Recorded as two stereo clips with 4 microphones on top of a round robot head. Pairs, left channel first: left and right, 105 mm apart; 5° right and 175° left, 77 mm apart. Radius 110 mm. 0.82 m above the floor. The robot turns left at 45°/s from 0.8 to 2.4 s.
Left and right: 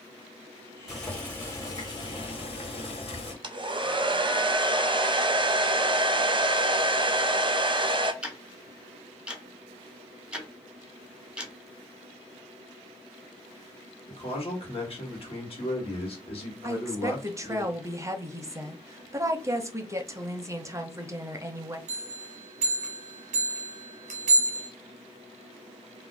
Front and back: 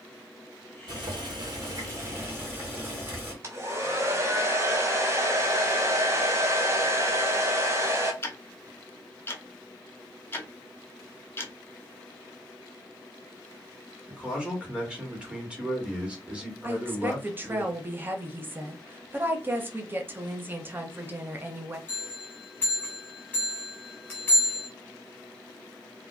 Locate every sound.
0.9 s boiling: straight behind, 1.6 m; by 3.3 s 110° left, 1.6 m
3.4 s a hair dryer: 130° right, 0.6 m
8.2 s ticking: 20° right, 0.8 m
14.1 s a man speaking: 105° left, 1.5 m
16.6 s a woman speaking: 135° right, 0.7 m
21.9 s a bell: 75° right, 0.8 m